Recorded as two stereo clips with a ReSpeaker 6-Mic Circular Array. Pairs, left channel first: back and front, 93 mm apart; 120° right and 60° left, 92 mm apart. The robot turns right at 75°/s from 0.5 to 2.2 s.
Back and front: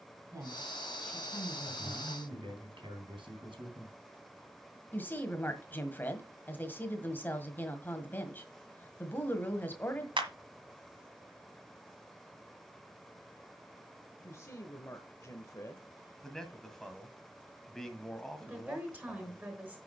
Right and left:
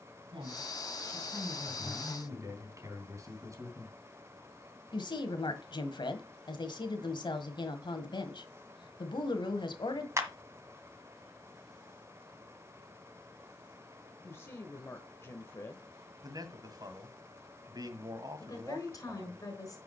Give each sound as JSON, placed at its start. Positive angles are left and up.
{"t": 0.3, "sound": "a woman speaking", "azimuth_deg": 50, "distance_m": 3.0}
{"t": 1.7, "sound": "a man speaking", "azimuth_deg": -30, "distance_m": 3.0}
{"t": 4.9, "sound": "a woman speaking", "azimuth_deg": -115, "distance_m": 1.5}
{"t": 10.2, "sound": "a clap", "azimuth_deg": 5, "distance_m": 1.6}
{"t": 14.2, "sound": "a woman speaking", "azimuth_deg": -155, "distance_m": 1.0}
{"t": 16.2, "sound": "a man speaking", "azimuth_deg": 95, "distance_m": 1.6}
{"t": 18.4, "sound": "a woman speaking", "azimuth_deg": -70, "distance_m": 4.5}